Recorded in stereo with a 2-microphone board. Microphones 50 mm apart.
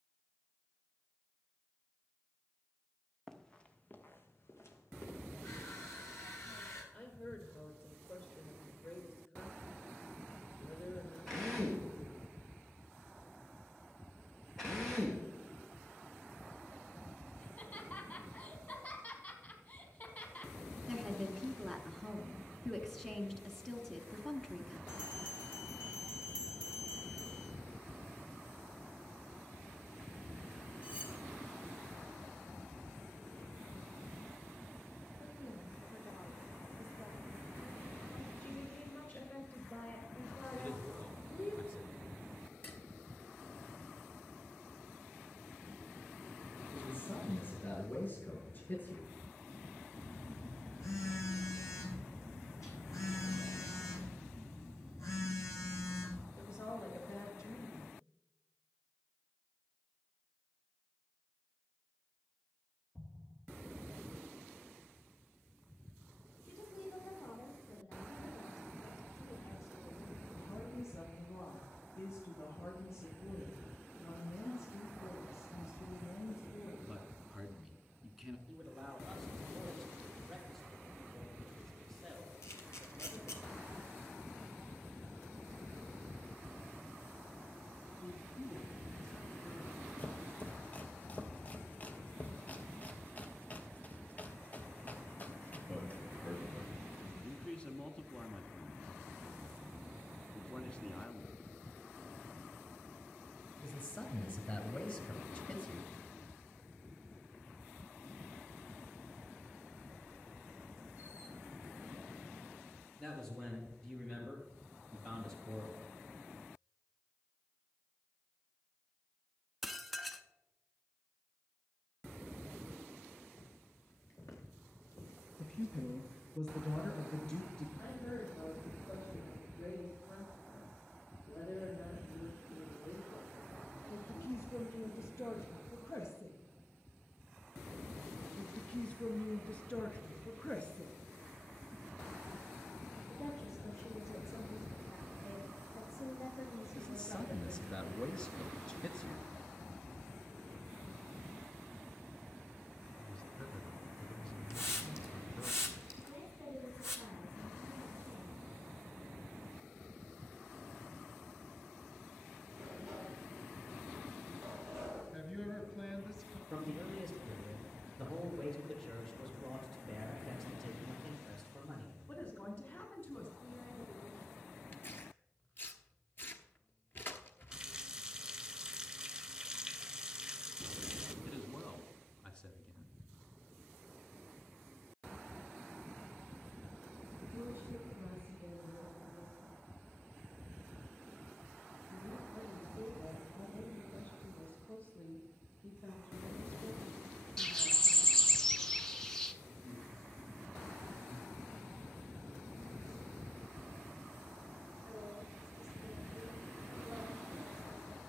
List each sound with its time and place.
3.3 s running footsteps: 5° left (ahead or behind), 1.7 m; by 5.1 s 65° left (ahead or behind), 3 m
5.4 s crushing: 75° left (ahead or behind), 7 m
6.9 s a woman speaking: 50° left (ahead or behind), 3 m
11.3 s a drill: 5° left (ahead or behind), 3.5 m
17.4 s laughter: 40° left (ahead or behind), 3.5 m
20.9 s a woman speaking: 5° left (ahead or behind), 1.5 m
24.9 s a bell: 20° right (ahead or behind), 4.5 m
30.8 s cutlery clinking: 25° right (ahead or behind), 2 m
35.2 s a woman speaking: 50° left (ahead or behind), 3.5 m
38.4 s a woman speaking: 35° left (ahead or behind), 2.5 m
40.6 s a man speaking: 40° left (ahead or behind), 2 m
42.6 s dishes clattering: 40° left (ahead or behind), 1.7 m
46.7 s a man speaking: 45° left (ahead or behind), 7.5 m
50.0 s a phone buzzing: 80° left, 3 m
56.4 s a woman speaking: 70° left (ahead or behind), 4 m
63.0 s an explosion: 15° left (ahead or behind), 2 m
66.4 s a woman speaking: 70° left (ahead or behind), 7.5 m
70.3 s a woman speaking: 80° left, 7.5 m
76.9 s a man speaking: centre (ahead or behind), 1.2 m
78.5 s a man speaking: 5° left (ahead or behind), 4.5 m
82.4 s a camera shutter: 60° left (ahead or behind), 3 m
88.0 s a man speaking: 15° left (ahead or behind), 1.4 m
90.0 s chopping: 30° left (ahead or behind), 1.3 m
95.7 s a man speaking: 5° left (ahead or behind), 3.5 m
97.2 s a man speaking: 20° left (ahead or behind), 1.1 m
103.6 s a man speaking: 35° left (ahead or behind), 2.5 m
109.8 s a squeak: 35° right (ahead or behind), 5 m
113.0 s a man speaking: 10° left (ahead or behind), 3 m
119.6 s dishes clattering: 5° right (ahead or behind), 0.9 m
123.4 s footsteps: 75° left (ahead or behind), 5.5 m; by 126.1 s 65° left (ahead or behind), 2.5 m
125.4 s a man speaking: 15° left (ahead or behind), 1.6 m
127.8 s a woman speaking: 70° left (ahead or behind), 4 m
133.9 s a woman speaking: 60° left (ahead or behind), 3 m
138.4 s a woman speaking: 25° left (ahead or behind), 2 m
143.1 s a woman speaking: 75° left (ahead or behind), 8 m
146.7 s a man speaking: 15° left (ahead or behind), 1.4 m
153.0 s a man speaking: 20° left (ahead or behind), 1.3 m
154.5 s a hiss: 55° left (ahead or behind), 1.5 m
156.0 s a woman speaking: 40° right (ahead or behind), 7 m
162.5 s a sliding door: 5° right (ahead or behind), 7 m
165.1 s a woman speaking: 15° left (ahead or behind), 1.7 m
166.5 s a man speaking: 5° left (ahead or behind), 5 m
172.1 s a woman speaking: 45° left (ahead or behind), 4.5 m
173.4 s a woman speaking: 60° left (ahead or behind), 3.5 m
174.7 s tearing paper: 40° left (ahead or behind), 1.1 m
177.5 s a running tap: 15° right (ahead or behind), 0.9 m
181.2 s a man speaking: 15° left (ahead or behind), 1.3 m
187.3 s a woman speaking: 40° right (ahead or behind), 6.5 m
191.9 s a woman speaking: 35° left (ahead or behind), 5 m
197.4 s a bird: 10° left (ahead or behind), 0.8 m
199.5 s a man speaking: 10° right (ahead or behind), 6 m
204.8 s a woman speaking: 15° right (ahead or behind), 6.5 m